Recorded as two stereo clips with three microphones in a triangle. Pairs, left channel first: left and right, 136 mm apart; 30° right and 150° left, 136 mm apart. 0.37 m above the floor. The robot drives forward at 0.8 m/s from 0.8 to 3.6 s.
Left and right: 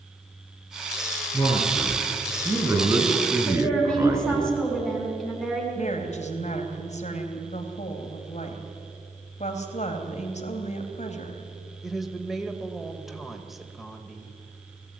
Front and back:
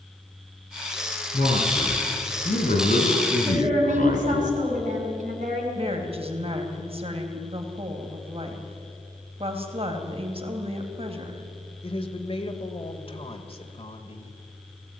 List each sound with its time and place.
1.3 s a man speaking: 15° right, 6 m; by 4.5 s 20° right, 4.5 m
3.5 s a woman speaking: 175° left, 4.5 m
5.8 s a woman speaking: 110° left, 2.5 m
11.8 s a woman speaking: straight ahead, 1.8 m